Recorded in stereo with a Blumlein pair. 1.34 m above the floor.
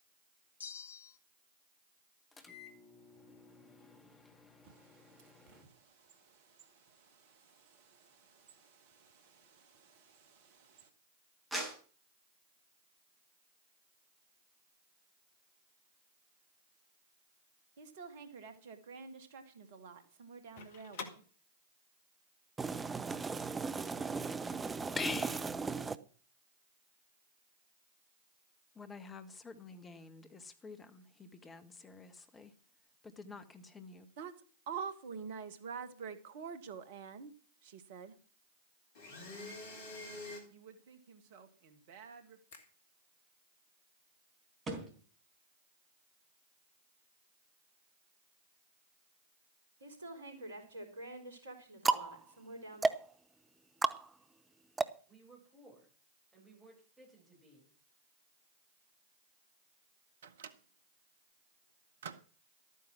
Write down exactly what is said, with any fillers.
He still hankered after a grand destruction of the lot somewhere down the railway. What I have certainly gained is freedom, he began seriously, but did not continue. That's awfully nice raspberry cordial, Anne, she said. He would think himself in bad rep- He still hankered after a grand destruction of the lot somewhere down the... We were poor, and we weren't fitted to be.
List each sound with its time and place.
0.6 s a bell: 70° left, 0.9 m
2.3 s a microwave: 15° left, 1.8 m
4.6 s a bird: 50° right, 1.8 m
11.5 s a clap: 5° left, 9 m
17.8 s a woman speaking: 55° right, 2 m
20.6 s a door slam: 50° left, 1.7 m
22.6 s boiling: 10° right, 0.6 m
25.0 s whispering: 15° left, 0.9 m
28.8 s a woman speaking: 20° left, 1.5 m
34.2 s a woman speaking: 55° right, 1.6 m
39.0 s a blender: 50° left, 3.5 m
40.5 s a man speaking: 50° right, 2.0 m
42.5 s a finger snap: 55° left, 2 m
44.7 s a thud: 20° right, 4 m
49.8 s a woman speaking: 70° right, 4 m
51.9 s ticking: 10° right, 0.7 m
55.1 s a woman speaking: 10° right, 7.5 m
60.2 s a microwave: 65° right, 0.9 m